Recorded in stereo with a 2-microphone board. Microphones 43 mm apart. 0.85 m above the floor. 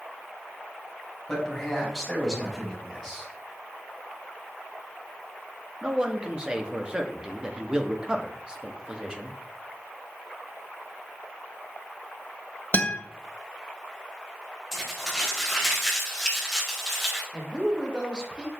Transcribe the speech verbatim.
But perhaps there was nothing amiss. No one can say for a certainty that he will recover, spoke the physician. And who were those people?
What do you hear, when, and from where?
1.3 s a man speaking: 10° left (ahead or behind), 5 m
5.8 s a man speaking: 20° right (ahead or behind), 1.4 m
12.7 s a guitar: 45° left (ahead or behind), 1.5 m
14.7 s crumpling: 10° left (ahead or behind), 4.5 m
17.3 s a woman speaking: 20° right (ahead or behind), 2.5 m